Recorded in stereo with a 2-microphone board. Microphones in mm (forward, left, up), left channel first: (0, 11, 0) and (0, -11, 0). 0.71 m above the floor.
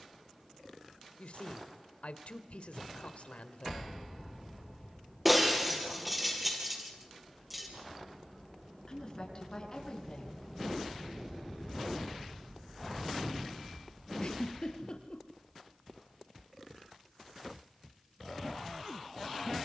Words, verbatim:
You see, I've two pieces of Cops land there. I'm affected by everything.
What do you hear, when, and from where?
1.2 s a man speaking: 60° left (ahead or behind), 2 m
5.2 s breaking glass: 15° right (ahead or behind), 5.5 m
8.9 s a woman speaking: 45° left (ahead or behind), 7 m
14.2 s a giggle: 55° left (ahead or behind), 3 m